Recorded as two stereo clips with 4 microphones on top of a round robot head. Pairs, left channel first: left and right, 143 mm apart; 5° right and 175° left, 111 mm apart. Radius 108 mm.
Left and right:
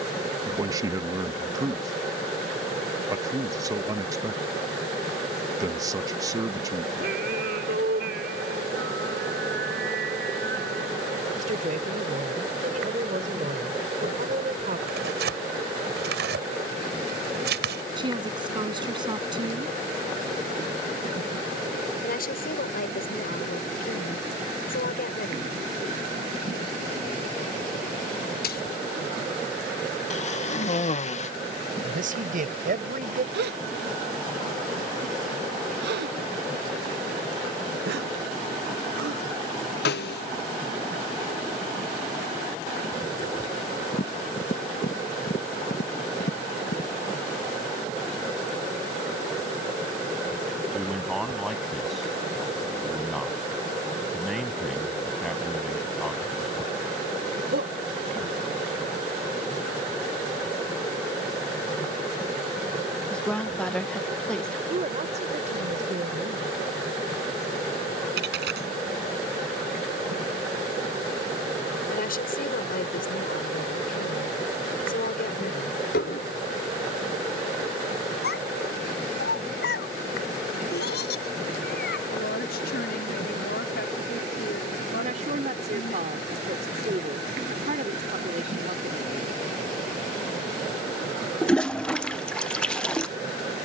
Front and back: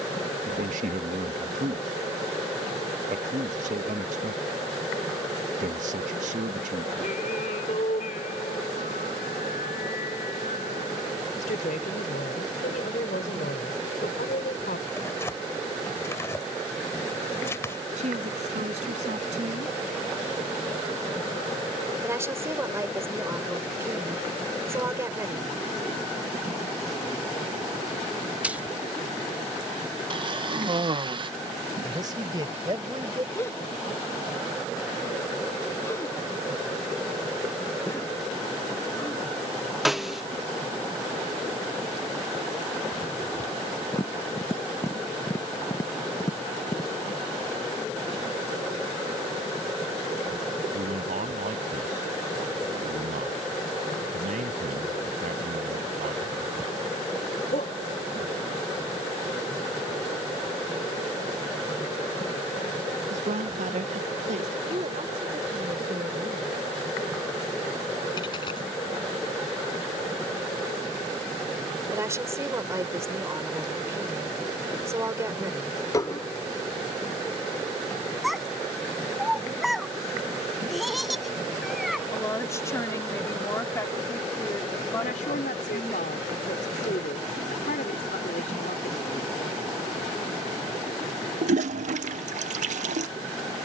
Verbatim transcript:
boy, she had learned the truth, a truth so unexpected, then such servitude. Mister Drake and his lawyer, and the other was a lawyer, were all in their pockets. She has exposed herself to you? But I shall see what life is in the offer between them, so I'll get ready. Oh, this he did every day. We went on like this, or not. The main thing was having a photographer. Grandfather had placed you at But I shall see what life is in the offer between them, so I'll get ready. A lot is churning, maybe more effectively cleared, but much I'm sure not your fault if it's polluted. A part of its population wants it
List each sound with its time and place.
0.5 s a man speaking: 155° right
7.0 s singing: 55° right
11.4 s a woman speaking: 40° right
14.9 s tearing paper: 80° right
18.0 s a woman speaking: 150° right
22.0 s a woman speaking: 110° left
28.4 s a splash: 95° left
30.1 s a cough: 130° left
31.8 s a man speaking: 120° right
33.3 s a gasp: 80° right
39.9 s a snare drum: 85° left
43.9 s tapping: 60° left
50.7 s a man speaking: straight behind
57.5 s a shout: 55° right
63.1 s a woman speaking: 175° left
64.7 s a woman speaking: 130° right
68.2 s a dropped coin: 70° right
71.9 s a woman speaking: 110° left
75.9 s dishes clattering: 55° left
78.2 s a child speaking: 85° left
82.1 s a woman speaking: 60° left
85.0 s a woman speaking: 35° right
91.4 s a toilet flushing: 175° left